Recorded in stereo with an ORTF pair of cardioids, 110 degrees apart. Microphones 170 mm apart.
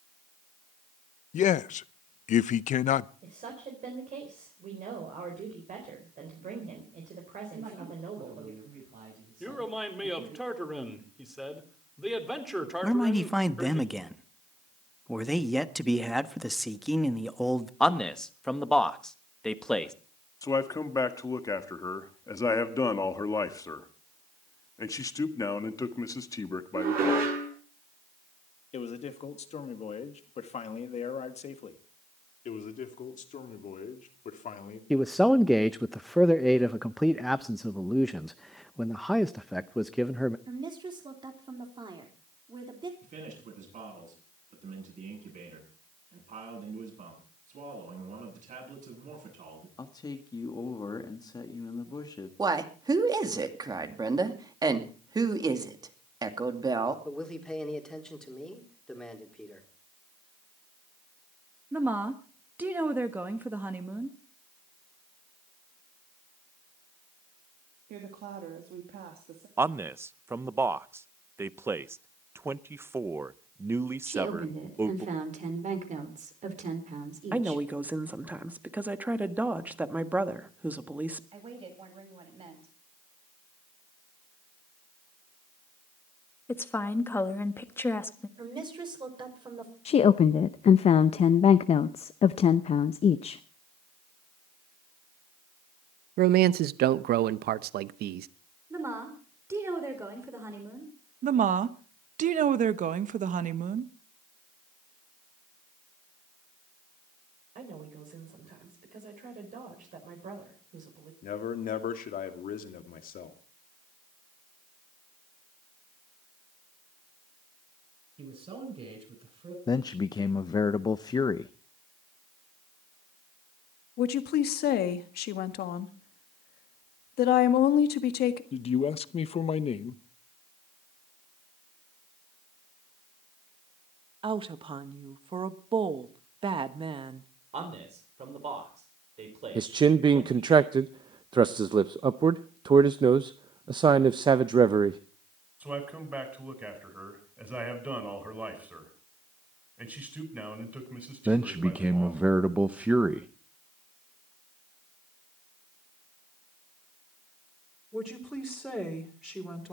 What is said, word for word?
Yes, if he cannot. If such had been the case, we know our duty better than to bring him into the presence of a noble who... You remind me of Tartarin, he said. The adventure Tartarin... Where might he find them again? Were they yet to be had for the seeking in the old... On this, from the box, they placed. So I've come back to look after her, as I have done all her life, sir. And she stooped down and took Missus Tebrick by the collar. It was a difficult, stormy voyage, but finally they arrived safely. It was a difficult, stormy voyage, but finally... He was so engaged with the further aid of a complete absence of illusions, when the highest effect was given her... Her mistress looked up from the fire, where the big... He finished with his bottles, put them into the incubator, and piled into his bunk, swallowing one of the tablets of morphitol. I'll take you over and set you in the bushes. Why, who is it? Cried Brenda. And who is it? Echoed Belle. But will he pay any attention to me? Demanded Peter. Mamma, do you know where they're going for the honeymoon? Hear the clatter as we pass the... On this, from the box, they placed twenty-four newly she severed... She opened it and found ten banknotes of ten pounds each. I know he goes in sometimes because I try to dodge that my brother, who's a police... I waited, wondering what it meant. Its fine color and picturesqueness. Her mistress looked up from the... She opened it and found ten banknotes of ten pounds each. Romances don't grow in parts like these. Mamma, do you know where they're going for the honeymoon? Mamma, do you know where they're going for the honeymoon? I know he goes in sometimes because I try to dodge that my brother, who's a police... Never, never should I have risen of myself. He was so engaged with the fruit. Then she became a veritable fury. Would you please say, she went on, that I am only to be taken... Did you ask me for my name? Out upon you for a bold, bad man. On this, from the box, they placed... His chin being contracted, thrust his lips upward, toward his nose, a sign of savage reverie. So I've come back to look after her, as I have done all her life, sir. And she stooped down and took Missus Then she became a veritable fury. Would you please say, she went on,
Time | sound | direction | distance
1.3 | a man speaking | 50° left | 0.6 m
3.2 | a woman speaking | 45° right | 4 m
7.5 | a man speaking | 55° right | 8 m
9.4 | a man speaking | straight ahead | 3.5 m
12.8 | a man speaking | straight ahead | 1.2 m
17.8 | a man speaking | 5° left | 1.4 m
20.4 | a man speaking | 20° left | 1.6 m
26.7 | dishes clattering | 60° right | 9 m
28.7 | a man speaking | 40° left | 2 m
32.5 | a man speaking | 50° left | 2.5 m
34.9 | a man speaking | straight ahead | 0.5 m
40.5 | a woman speaking | 25° right | 3.5 m
43.0 | a man speaking | 45° right | 9.5 m
49.8 | a man speaking | 25° left | 1.6 m
52.4 | a woman speaking | 25° right | 2.5 m
57.0 | a man speaking | 5° left | 4 m
61.7 | a woman speaking | 10° right | 1.4 m
67.9 | a woman speaking | 70° right | 2.5 m
69.6 | a man speaking | 15° right | 0.6 m
74.1 | a woman speaking | 45° right | 4 m
77.3 | a woman speaking | 10° right | 1.4 m
81.3 | a woman speaking | 35° right | 8 m
86.5 | a woman speaking | 15° left | 1.5 m
88.4 | a woman speaking | 25° right | 5 m
89.8 | a woman speaking | 40° left | 0.7 m
96.2 | a man speaking | 65° right | 0.7 m
98.7 | a woman speaking | 15° right | 3 m
101.2 | a woman speaking | 50° right | 1.0 m
107.5 | a woman speaking | 50° right | 6 m
111.2 | a man speaking | 55° left | 2.5 m
118.2 | a man speaking | 35° right | 9.5 m
119.7 | a man speaking | 25° left | 0.6 m
124.0 | a woman speaking | 70° left | 1.7 m
128.5 | a man speaking | 40° left | 0.9 m
134.2 | a woman speaking | 30° right | 1.4 m
137.5 | a man speaking | 40° right | 4 m
139.6 | a man speaking | 25° right | 0.6 m
145.6 | a man speaking | 10° right | 5.5 m
151.2 | a man speaking | 10° right | 0.7 m
157.9 | a woman speaking | straight ahead | 4 m